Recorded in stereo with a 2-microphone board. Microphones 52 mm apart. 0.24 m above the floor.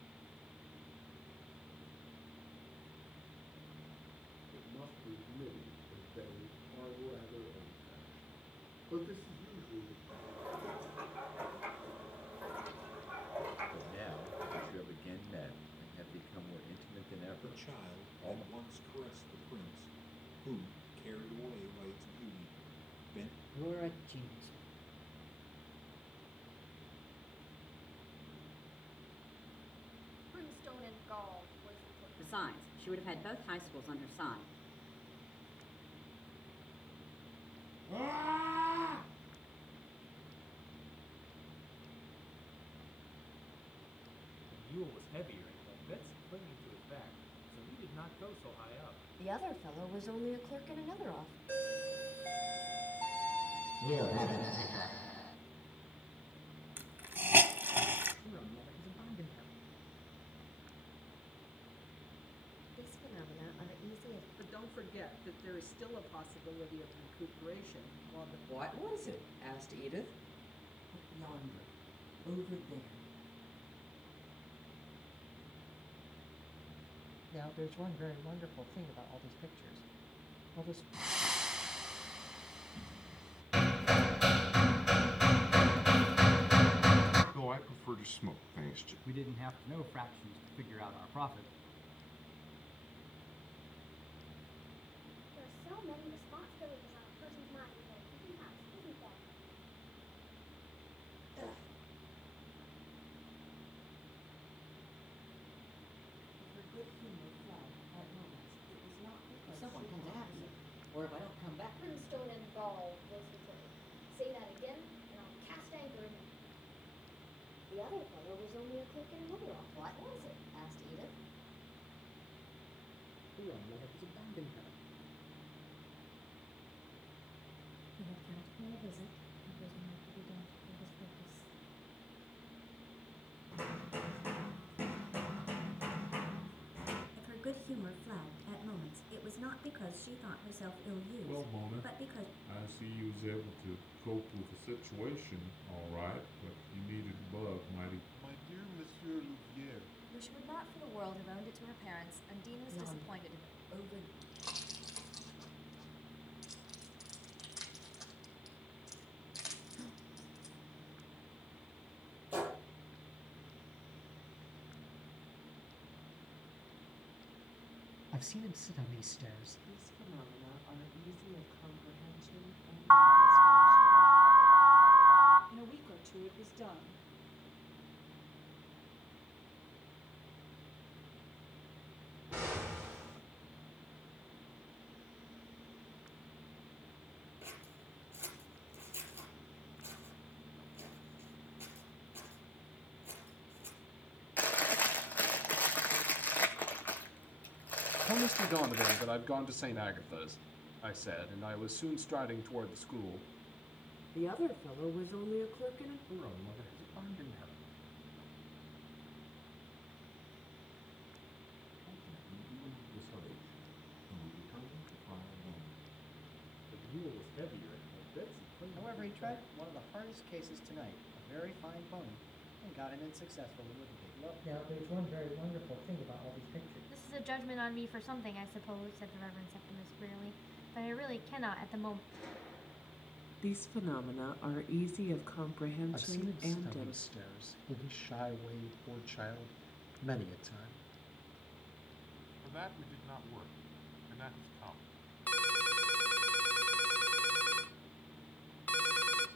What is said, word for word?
It must be admitted that they are rather old-fashioned. But this is usually the case. But now, that you have again met and have become more intimate than ever, the child had once caressed the prince, who, carried away by its beauty, bent. Laura Jeans. Brimstone and gall was the Besides, she would have had both high schools on her side. Ah! The mule was heavier, and Betsy clinging to his back, so he did not go so high up. The other fellow was only a clerk in another office. You're having a hiccup. These phenomena are easy, but don't forget that there is still a possibility of recuperation while the... What was it? Asked Edith. Look yonder. Over there. Now, there's one very wonderful thing about all these pictures. All this... No, I prefer to smoke, thanks, Jim. We didn't have to know fractions to figure out our profit. There are so many responsibilities on a person's mind in their keeping house, isn't there? Ugh. Her good humor fell at moments. It was not because someone comes after me, or if I don't come back. Brimstone and gall was the thing. Say that again, and I'll cast anchor in you. The other fellow was only a clerk in another office. What was it? Asked Edith. The young lad was abandoned her. He had come to pay a visit. It was not to be done for his purpose. If her good humor flagged at moments, it was not because she thought herself ill-used, well, Mona, but because... I see you was able to cope with the situation, all right, but you needed a bug, mighty. My dear Monsieur Louvier. Though she would not for the world have owned it to her parents, Undine was no. disappointed in it. Over. I've seen him sit on these stairs. These phenomena are easy of comprehension and demonstration. In a week or two it was done. Tell Mister Donovan that I've gone to Saint Agatha's, I said, and I was soon striding toward the school. The other fellow was only a clerk in a... Her own mother has abandoned her. The mule was heavier, and Betsy... However, he tried one of the hardest cases tonight, a very fine pony, and got him in successfully with a big load. Now, there's one very wonderful thing about all these pictures. This is a judgment on me for something, I suppose, said the Reverend Septimus wearily, but I really cannot at the moment. These phenomena are easy of comprehension. I've seen him and sit on these stairs in his shy way, poor child, many a time. For that we did not work, and that has come.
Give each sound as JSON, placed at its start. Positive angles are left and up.
{"t": 4.5, "sound": "a man speaking", "side_deg": -30, "distance_m": 3.5}
{"t": 10.1, "sound": "dishes clattering", "side_deg": -30, "distance_m": 8.0}
{"t": 13.7, "sound": "a man speaking", "side_deg": 30, "distance_m": 3.0}
{"t": 17.4, "sound": "a man speaking", "side_deg": 5, "distance_m": 4.5}
{"t": 23.5, "sound": "a man speaking", "side_deg": 30, "distance_m": 4.0}
{"t": 30.3, "sound": "a woman speaking", "side_deg": -20, "distance_m": 1.3}
{"t": 32.2, "sound": "a woman speaking", "side_deg": 30, "distance_m": 1.8}
{"t": 37.9, "sound": "a scream", "side_deg": -40, "distance_m": 4.5}
{"t": 44.5, "sound": "a man speaking", "side_deg": 35, "distance_m": 2.0}
{"t": 49.2, "sound": "a woman speaking", "side_deg": 10, "distance_m": 1.5}
{"t": 51.5, "sound": "a doorbell", "side_deg": 30, "distance_m": 3.0}
{"t": 56.8, "sound": "a hiss", "side_deg": -40, "distance_m": 1.1}
{"t": 58.2, "sound": "a man speaking", "side_deg": 45, "distance_m": 2.5}
{"t": 62.8, "sound": "a woman speaking", "side_deg": 65, "distance_m": 3.0}
{"t": 64.4, "sound": "a woman speaking", "side_deg": 30, "distance_m": 3.0}
{"t": 68.5, "sound": "a woman speaking", "side_deg": 5, "distance_m": 5.0}
{"t": 70.9, "sound": "a woman speaking", "side_deg": -35, "distance_m": 8.0}
{"t": 77.3, "sound": "a man speaking", "side_deg": 15, "distance_m": 1.0}
{"t": 80.9, "sound": "breathing", "side_deg": -10, "distance_m": 0.9}
{"t": 83.5, "sound": "hammering", "side_deg": 0, "distance_m": 1.3}
{"t": 87.3, "sound": "a man speaking", "side_deg": 25, "distance_m": 1.8}
{"t": 89.0, "sound": "a man speaking", "side_deg": -20, "distance_m": 1.4}
{"t": 95.4, "sound": "a woman speaking", "side_deg": -15, "distance_m": 9.0}
{"t": 101.3, "sound": "a gasp", "side_deg": -20, "distance_m": 8.0}
{"t": 106.4, "sound": "a woman speaking", "side_deg": -35, "distance_m": 8.0}
{"t": 109.5, "sound": "a man speaking", "side_deg": -15, "distance_m": 5.5}
{"t": 111.8, "sound": "a woman speaking", "side_deg": -30, "distance_m": 6.5}
{"t": 117.7, "sound": "a woman speaking", "side_deg": -25, "distance_m": 6.5}
{"t": 119.7, "sound": "a woman speaking", "side_deg": -15, "distance_m": 9.0}
{"t": 123.4, "sound": "a man speaking", "side_deg": 70, "distance_m": 4.0}
{"t": 128.0, "sound": "a woman speaking", "side_deg": 10, "distance_m": 4.5}
{"t": 133.5, "sound": "hammering", "side_deg": -45, "distance_m": 9.5}
{"t": 137.2, "sound": "a woman speaking", "side_deg": -45, "distance_m": 3.0}
{"t": 141.3, "sound": "a man speaking", "side_deg": -45, "distance_m": 4.0}
{"t": 148.1, "sound": "a man speaking", "side_deg": -20, "distance_m": 1.0}
{"t": 150.1, "sound": "a woman speaking", "side_deg": 10, "distance_m": 1.6}
{"t": 152.5, "sound": "a woman speaking", "side_deg": -30, "distance_m": 9.0}
{"t": 154.2, "sound": "a pop", "side_deg": -10, "distance_m": 4.0}
{"t": 159.8, "sound": "a gasp", "side_deg": -15, "distance_m": 3.0}
{"t": 162.3, "sound": "a gunshot", "side_deg": -30, "distance_m": 8.5}
{"t": 168.1, "sound": "a man speaking", "side_deg": -15, "distance_m": 1.5}
{"t": 169.7, "sound": "a woman speaking", "side_deg": -15, "distance_m": 9.0}
{"t": 172.9, "sound": "an alarm", "side_deg": -50, "distance_m": 1.1}
{"t": 175.5, "sound": "a woman speaking", "side_deg": 10, "distance_m": 5.0}
{"t": 182.3, "sound": "an explosion", "side_deg": -30, "distance_m": 7.0}
{"t": 187.4, "sound": "scissors", "side_deg": -45, "distance_m": 5.5}
{"t": 194.4, "sound": "chewing", "side_deg": 30, "distance_m": 1.8}
{"t": 198.0, "sound": "a man speaking", "side_deg": -20, "distance_m": 1.2}
{"t": 204.2, "sound": "a woman speaking", "side_deg": 40, "distance_m": 3.0}
{"t": 206.1, "sound": "a man speaking", "side_deg": -30, "distance_m": 1.6}
{"t": 211.9, "sound": "a man speaking", "side_deg": -35, "distance_m": 7.0}
{"t": 216.7, "sound": "a man speaking", "side_deg": 35, "distance_m": 3.0}
{"t": 218.8, "sound": "a man speaking", "side_deg": -10, "distance_m": 1.6}
{"t": 224.4, "sound": "a man speaking", "side_deg": -40, "distance_m": 3.0}
{"t": 226.9, "sound": "a woman speaking", "side_deg": 10, "distance_m": 1.5}
{"t": 232.1, "sound": "a gunshot", "side_deg": 10, "distance_m": 3.5}
{"t": 233.4, "sound": "a woman speaking", "side_deg": 50, "distance_m": 1.8}
{"t": 235.9, "sound": "a man speaking", "side_deg": 25, "distance_m": 1.5}
{"t": 242.4, "sound": "a man speaking", "side_deg": -30, "distance_m": 1.1}
{"t": 245.3, "sound": "a ringtone", "side_deg": 35, "distance_m": 1.2}